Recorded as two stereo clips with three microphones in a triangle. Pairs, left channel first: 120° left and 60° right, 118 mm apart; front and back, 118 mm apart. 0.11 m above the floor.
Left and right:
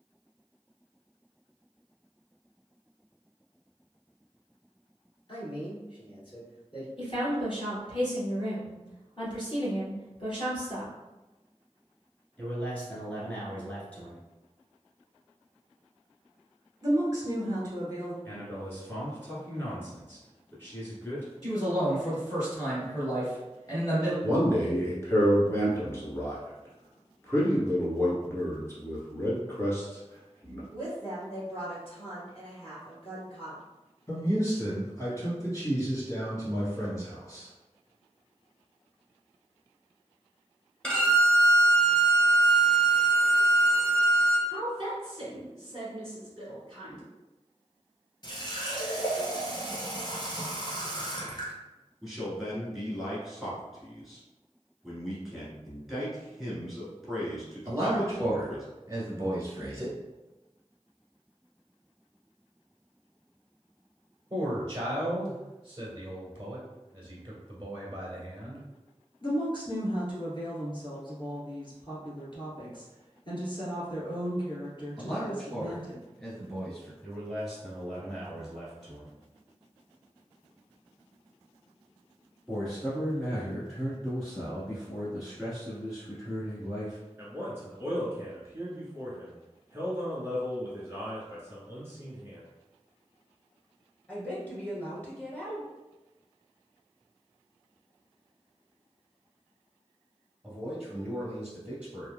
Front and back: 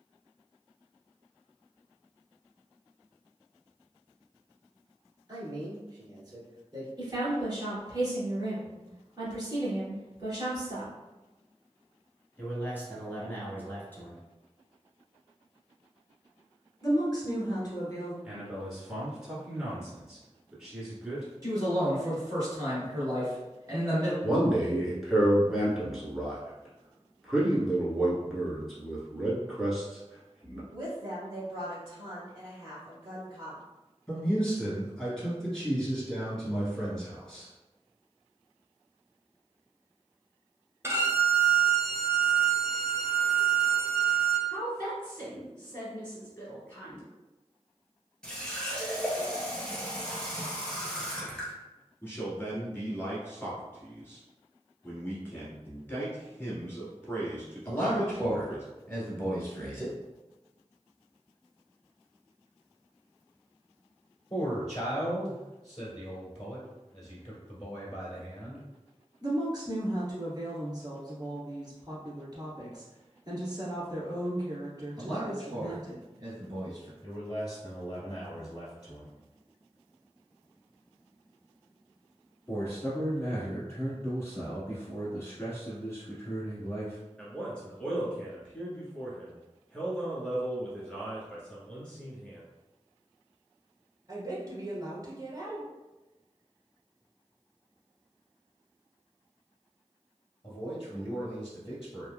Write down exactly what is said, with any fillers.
I mean, she answered, that he found Beauchamp pacing the room. On perceiving him, Beauchamp stopped. There were less than eleven hours left to him. The monks knew how to avail... Annabelle is fond of talking nonsense, but she is a good... She was alone for the first time in her life, and in the middle... One day, a pair of phantoms arrived. Pretty little white birds with red crests. With them, they brought a ton and a half of gun cotton. From Houston, I took the cheeses down to my friend's house. How vexing, said Missus Biddle kindly. We shall then be like Socrates, when we can indite hymns of praise to the laboratory, as the boys phrase it. Poor child, said the old poet, as he took the boy by the hand. The monks knew how to avail themselves of all these popular topics, and to set off their own character to the disadvantage. As the boys phrase it. There were less than eleven hours left to him. For stubborn matter turned docile before the stress of this returning life. At once an oil can appeared before him, held on a level with his eyes by some unseen hand. I beg to be allowed to get out. A voyage from New Orleans to Vicksburg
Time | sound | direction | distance
5.3 | a man speaking | 140° left | 1.7 m
7.0 | a woman speaking | 140° left | 1.9 m
12.4 | a man speaking | 50° left | 1.3 m
16.8 | a woman speaking | 25° right | 1.3 m
18.2 | a man speaking | 105° left | 1.3 m
21.4 | a man speaking | 150° left | 1.9 m
24.2 | a man speaking | 95° left | 1.1 m
30.7 | a woman speaking | 135° left | 2.0 m
34.1 | a man speaking | 80° left | 1.8 m
40.8 | a violin | 170° right | 1.0 m
44.5 | a woman speaking | 50° right | 1.5 m
48.2 | a running tap | 80° left | 1.2 m
52.0 | a man speaking | 25° left | 1.4 m
57.6 | a man speaking | 40° right | 1.2 m
64.3 | a man speaking | 15° right | 1.4 m
69.2 | a woman speaking | 140° left | 1.5 m
75.0 | a man speaking | 170° right | 1.8 m
77.0 | a man speaking | 25° left | 1.7 m
82.5 | a man speaking | 25° left | 1.2 m
87.2 | a man speaking | 65° right | 1.3 m
94.1 | a woman speaking | 175° right | 1.2 m
100.4 | a man speaking | 20° left | 1.7 m